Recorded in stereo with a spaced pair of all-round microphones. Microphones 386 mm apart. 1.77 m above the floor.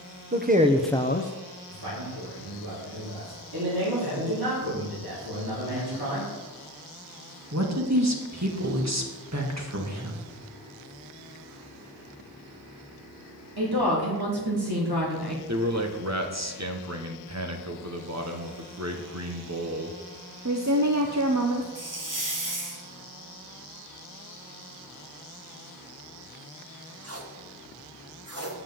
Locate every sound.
0.3 s a man speaking: 25° right (ahead or behind), 1.1 m; by 1.3 s 40° left (ahead or behind), 0.7 m
1.7 s a man speaking: 75° right (ahead or behind), 5 m
7.5 s a man speaking: 40° right (ahead or behind), 1.7 m
13.6 s a woman speaking: 70° right (ahead or behind), 1.8 m
15.5 s a man speaking: 40° right (ahead or behind), 1.1 m
20.4 s a woman speaking: 45° right (ahead or behind), 0.8 m
21.8 s a hiss: 50° right (ahead or behind), 1.0 m
27.0 s tape being pulled: 35° right (ahead or behind), 1.3 m